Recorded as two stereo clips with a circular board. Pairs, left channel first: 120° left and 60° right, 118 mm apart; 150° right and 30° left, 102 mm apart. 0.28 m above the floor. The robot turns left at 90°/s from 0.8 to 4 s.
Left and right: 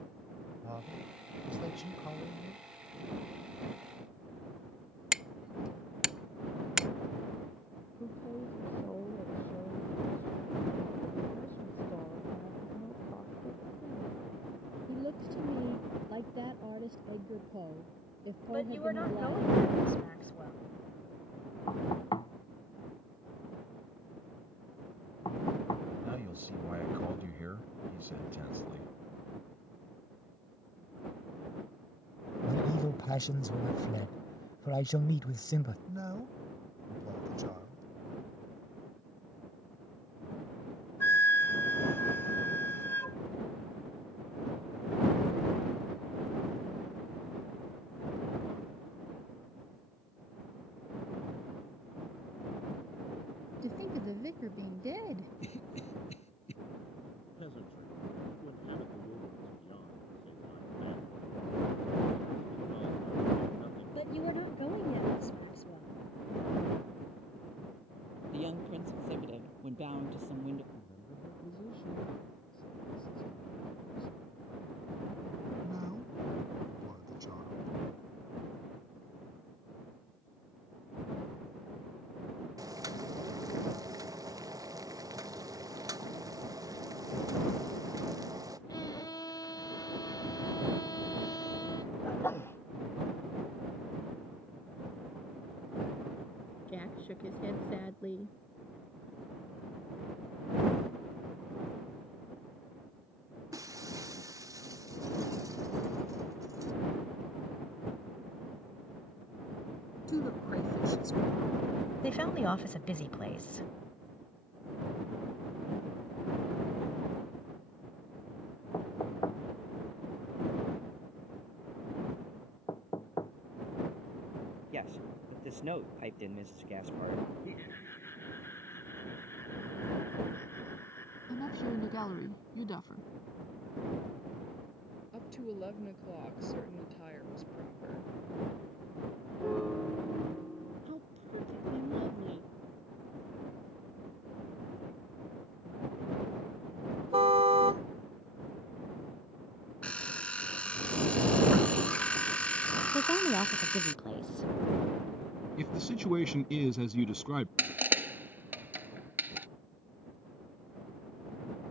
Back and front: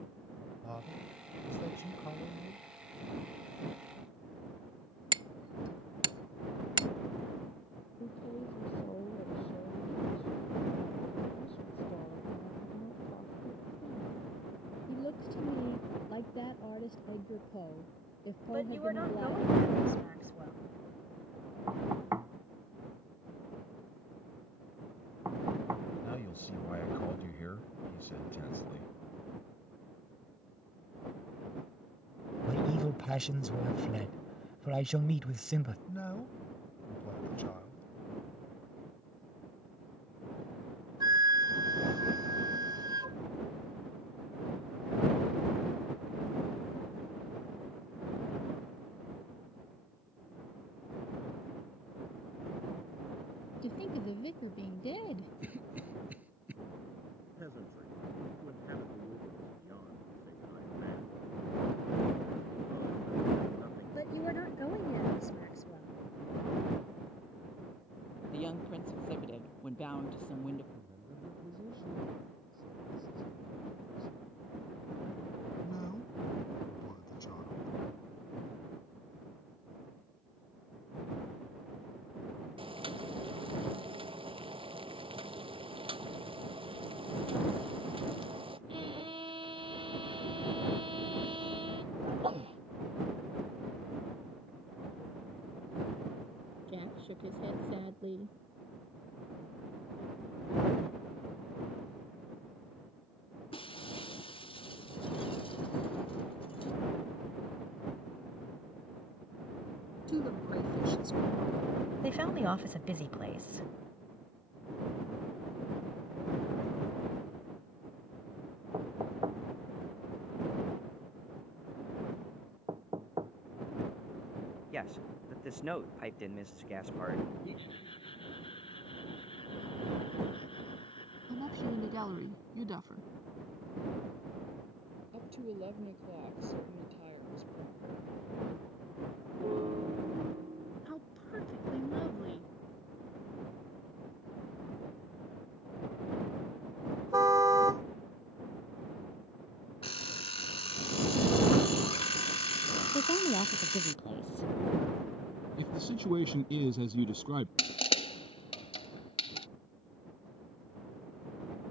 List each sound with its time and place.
0.6 s a man speaking: 55° right; by 2.6 s 135° left
5.1 s hammering: 25° left
8.0 s a woman speaking: 165° right
14.9 s a woman speaking: 110° right
18.5 s a woman speaking: 65° left
21.7 s knocking: 85° left
26.0 s a man speaking: 110° right
32.5 s a man speaking: 110° left
35.9 s a man speaking: 90° right
41.0 s a flute: 55° left
53.6 s a woman speaking: 120° right
55.4 s a cough: 105° left
57.3 s a man speaking: 90° left
63.9 s a woman speaking: 150° left
68.3 s a woman speaking: 70° right
70.7 s a man speaking: 75° left
75.6 s a man speaking: 110° right
82.6 s boiling: straight ahead
88.7 s a violin: 65° left
92.0 s a sneeze: 50° left
96.7 s a woman speaking: 45° left
103.5 s breaking glass: 120° right
110.1 s a woman speaking: 65° left
112.0 s a woman speaking: 65° left
118.7 s knocking: 65° left
124.7 s a man speaking: 55° right
127.4 s laughter: 170° right
131.3 s a woman speaking: 70° left
135.1 s a woman speaking: 35° left
139.4 s a piano: 30° left
140.8 s a woman speaking: 65° right
147.1 s a car horn: 25° right
149.8 s an alarm clock: 160° right
152.9 s a woman speaking: 155° right
155.6 s a man speaking: 25° left
157.6 s crushing: 135° right